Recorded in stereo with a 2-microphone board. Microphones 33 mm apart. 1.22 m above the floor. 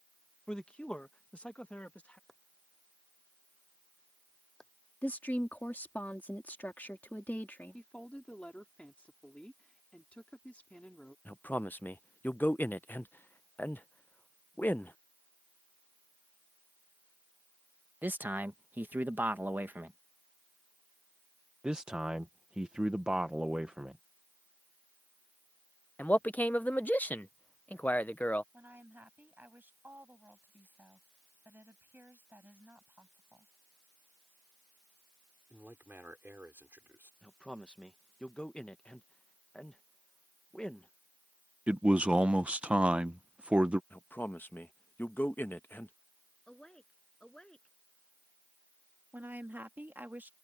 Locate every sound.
0.5 s a man speaking: 25° left (ahead or behind); by 2.2 s 45° left (ahead or behind)
2.3 s chopping: 15° left (ahead or behind)
5.0 s a woman speaking: 65° left (ahead or behind)
7.7 s a woman speaking: 40° left (ahead or behind)
11.2 s a man speaking: 70° left (ahead or behind)
18.0 s a man speaking: 70° right (ahead or behind)
21.6 s a man speaking: 30° right (ahead or behind)
26.0 s a man speaking: 55° left (ahead or behind)
28.5 s a woman speaking: 70° right (ahead or behind)
35.5 s a man speaking: 85° right
37.2 s a man speaking: 30° left (ahead or behind)
41.7 s a man speaking: 40° right (ahead or behind)
43.9 s a man speaking: 85° left
46.5 s a woman speaking: 25° left (ahead or behind)
49.1 s a woman speaking: 70° right (ahead or behind)